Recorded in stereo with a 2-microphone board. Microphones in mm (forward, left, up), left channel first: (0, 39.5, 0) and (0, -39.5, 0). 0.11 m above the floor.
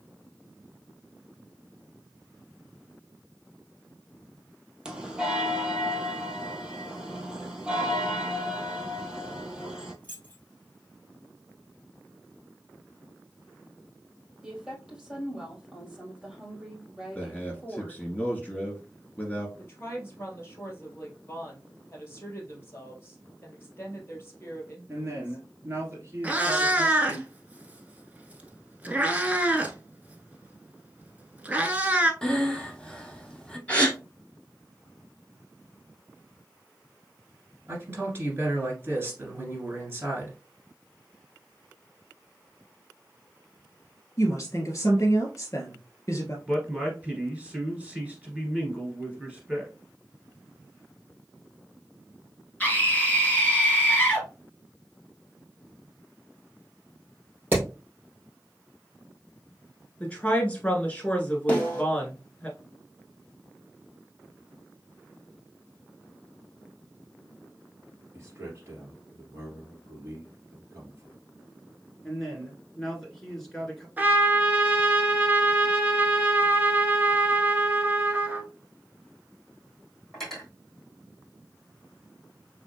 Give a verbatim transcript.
The effect of sudden wealth on some of the hungry, ragged, the half-tipsy Nozdrev without... The tribes round the shores of Lake Van had asserted themselves and extended their sphere of influence. And then, now that he is ah! ah! I can talk to you better like this than when you were inside. You must think of something else then, Isabel. But my pity soon ceased to be mingled with respect. The tribes round the shores of Lake Van have... He stretched out with a murmur of relief and comfort. And then, now that he has got a...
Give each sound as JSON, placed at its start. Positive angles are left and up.
{"t": 4.8, "sound": "a bell", "side_deg": -10, "distance_m": 0.8}
{"t": 10.0, "sound": "keys jangling", "side_deg": 20, "distance_m": 1.9}
{"t": 14.4, "sound": "a woman speaking", "side_deg": -10, "distance_m": 3.0}
{"t": 17.1, "sound": "a man speaking", "side_deg": 20, "distance_m": 1.7}
{"t": 19.6, "sound": "a woman speaking", "side_deg": 30, "distance_m": 2.0}
{"t": 24.9, "sound": "a man speaking", "side_deg": -30, "distance_m": 1.9}
{"t": 26.2, "sound": "a cat meowing", "side_deg": -20, "distance_m": 0.7}
{"t": 32.2, "sound": "breathing", "side_deg": 10, "distance_m": 0.9}
{"t": 33.7, "sound": "a gasp", "side_deg": 20, "distance_m": 1.6}
{"t": 37.7, "sound": "a man speaking", "side_deg": -30, "distance_m": 1.7}
{"t": 44.2, "sound": "a woman speaking", "side_deg": 40, "distance_m": 2.0}
{"t": 46.5, "sound": "a man speaking", "side_deg": -15, "distance_m": 1.6}
{"t": 52.6, "sound": "a scream", "side_deg": 20, "distance_m": 1.5}
{"t": 57.5, "sound": "hammering", "side_deg": -25, "distance_m": 2.5}
{"t": 60.0, "sound": "a woman speaking", "side_deg": 20, "distance_m": 1.1}
{"t": 61.5, "sound": "a snare drum", "side_deg": 20, "distance_m": 2.0}
{"t": 68.1, "sound": "a man speaking", "side_deg": -35, "distance_m": 2.5}
{"t": 72.0, "sound": "a man speaking", "side_deg": 5, "distance_m": 1.6}
{"t": 74.0, "sound": "a trumpet", "side_deg": -25, "distance_m": 1.0}
{"t": 80.1, "sound": "cutlery clinking", "side_deg": 0, "distance_m": 2.5}